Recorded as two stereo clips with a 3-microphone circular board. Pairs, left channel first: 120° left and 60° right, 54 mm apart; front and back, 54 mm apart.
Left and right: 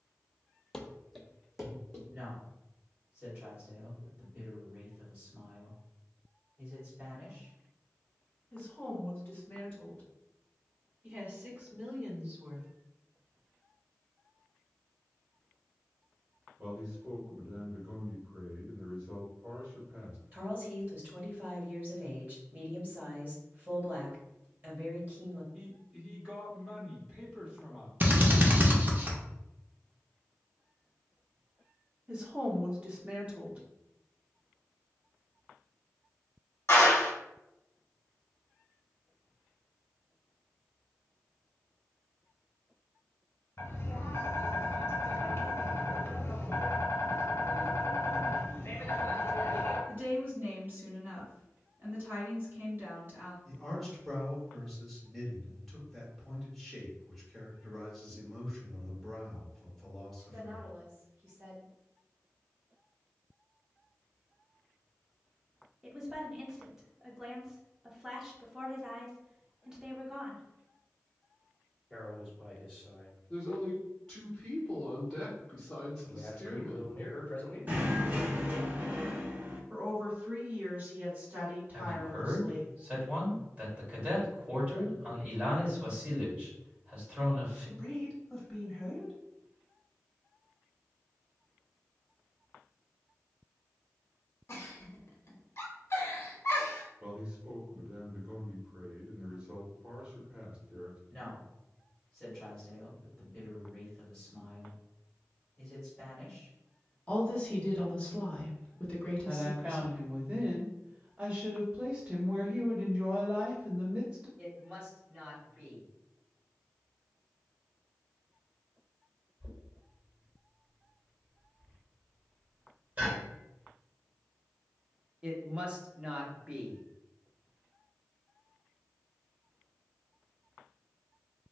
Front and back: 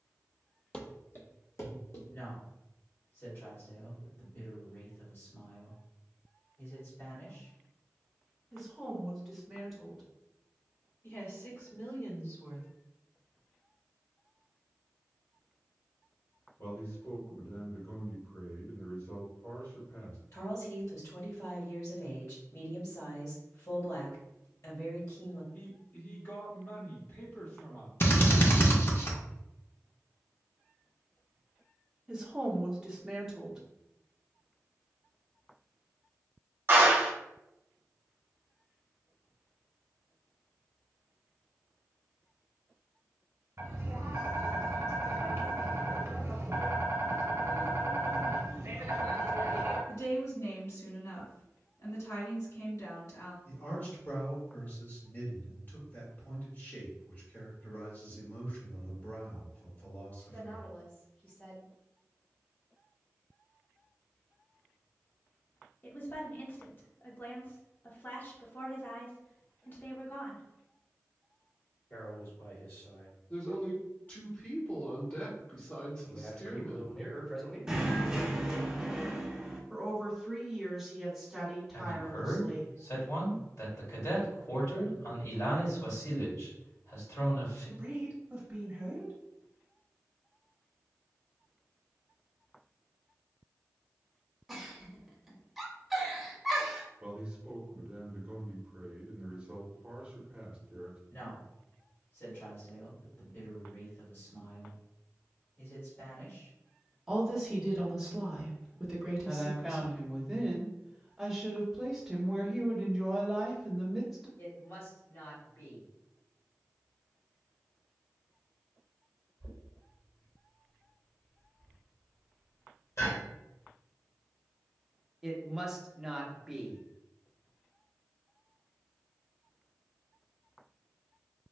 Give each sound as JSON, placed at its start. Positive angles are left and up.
{"t": 0.7, "sound": "running footsteps", "azimuth_deg": 55, "distance_m": 0.5}
{"t": 2.1, "sound": "a man speaking", "azimuth_deg": 0, "distance_m": 2.0}
{"t": 8.5, "sound": "a woman speaking", "azimuth_deg": 80, "distance_m": 1.2}
{"t": 11.0, "sound": "a woman speaking", "azimuth_deg": -10, "distance_m": 1.5}
{"t": 16.6, "sound": "a man speaking", "azimuth_deg": -10, "distance_m": 1.4}
{"t": 20.3, "sound": "a woman speaking", "azimuth_deg": -5, "distance_m": 1.8}
{"t": 25.5, "sound": "a man speaking", "azimuth_deg": 5, "distance_m": 1.7}
{"t": 28.0, "sound": "a drill", "azimuth_deg": -25, "distance_m": 0.6}
{"t": 32.1, "sound": "a woman speaking", "azimuth_deg": -105, "distance_m": 0.8}
{"t": 36.7, "sound": "a clap", "azimuth_deg": 145, "distance_m": 1.0}
{"t": 43.6, "sound": "tapping", "azimuth_deg": 150, "distance_m": 1.0}
{"t": 49.9, "sound": "a woman speaking", "azimuth_deg": -15, "distance_m": 1.9}
{"t": 53.5, "sound": "a man speaking", "azimuth_deg": 30, "distance_m": 1.5}
{"t": 60.2, "sound": "a woman speaking", "azimuth_deg": -45, "distance_m": 1.2}
{"t": 65.8, "sound": "a woman speaking", "azimuth_deg": 10, "distance_m": 0.8}
{"t": 71.9, "sound": "a man speaking", "azimuth_deg": 10, "distance_m": 1.9}
{"t": 73.3, "sound": "a woman speaking", "azimuth_deg": 40, "distance_m": 0.9}
{"t": 76.0, "sound": "a man speaking", "azimuth_deg": 85, "distance_m": 1.0}
{"t": 77.7, "sound": "knocking", "azimuth_deg": -105, "distance_m": 0.7}
{"t": 79.7, "sound": "a woman speaking", "azimuth_deg": -95, "distance_m": 1.4}
{"t": 81.7, "sound": "a man speaking", "azimuth_deg": 0, "distance_m": 2.0}
{"t": 87.8, "sound": "a woman speaking", "azimuth_deg": -150, "distance_m": 1.2}
{"t": 94.5, "sound": "a giggle", "azimuth_deg": 90, "distance_m": 0.8}
{"t": 97.0, "sound": "a man speaking", "azimuth_deg": -115, "distance_m": 1.0}
{"t": 101.1, "sound": "a man speaking", "azimuth_deg": 30, "distance_m": 1.8}
{"t": 107.1, "sound": "a woman speaking", "azimuth_deg": 100, "distance_m": 1.1}
{"t": 109.2, "sound": "a woman speaking", "azimuth_deg": -105, "distance_m": 1.0}
{"t": 114.4, "sound": "a woman speaking", "azimuth_deg": 10, "distance_m": 1.9}
{"t": 119.4, "sound": "knocking", "azimuth_deg": -10, "distance_m": 1.8}
{"t": 125.2, "sound": "a woman speaking", "azimuth_deg": -100, "distance_m": 0.7}